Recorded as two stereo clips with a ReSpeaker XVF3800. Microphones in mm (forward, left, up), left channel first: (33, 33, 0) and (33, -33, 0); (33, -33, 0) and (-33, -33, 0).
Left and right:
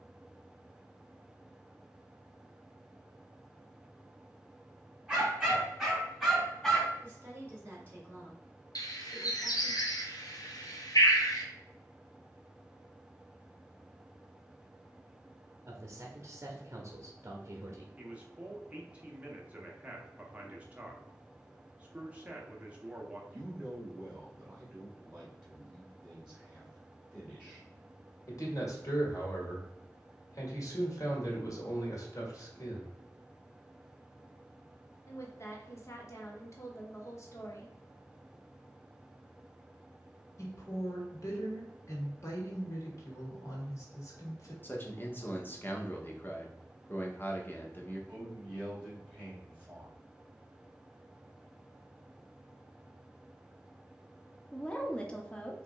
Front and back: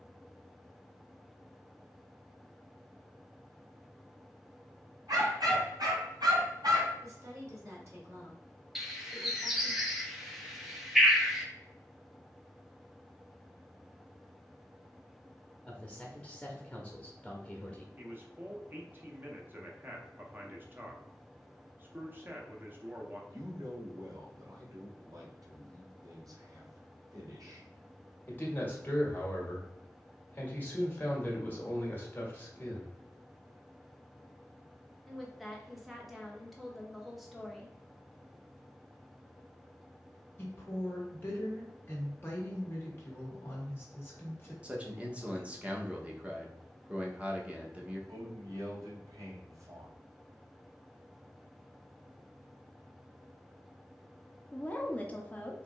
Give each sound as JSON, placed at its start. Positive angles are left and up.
{"t": 5.1, "sound": "a dog barking", "azimuth_deg": -165, "distance_m": 2.0}
{"t": 7.0, "sound": "a woman speaking", "azimuth_deg": -145, "distance_m": 2.0}
{"t": 8.8, "sound": "a bird", "azimuth_deg": 90, "distance_m": 0.9}
{"t": 15.7, "sound": "a man speaking", "azimuth_deg": -70, "distance_m": 0.8}
{"t": 18.0, "sound": "a man speaking", "azimuth_deg": -145, "distance_m": 1.0}
{"t": 23.3, "sound": "a man speaking", "azimuth_deg": -160, "distance_m": 2.0}
{"t": 28.3, "sound": "a man speaking", "azimuth_deg": 60, "distance_m": 1.7}
{"t": 35.1, "sound": "a woman speaking", "azimuth_deg": 90, "distance_m": 1.2}
{"t": 40.4, "sound": "a woman speaking", "azimuth_deg": 55, "distance_m": 1.6}
{"t": 44.6, "sound": "a man speaking", "azimuth_deg": 125, "distance_m": 0.9}
{"t": 48.1, "sound": "a man speaking", "azimuth_deg": -160, "distance_m": 2.0}
{"t": 54.5, "sound": "a woman speaking", "azimuth_deg": 35, "distance_m": 0.8}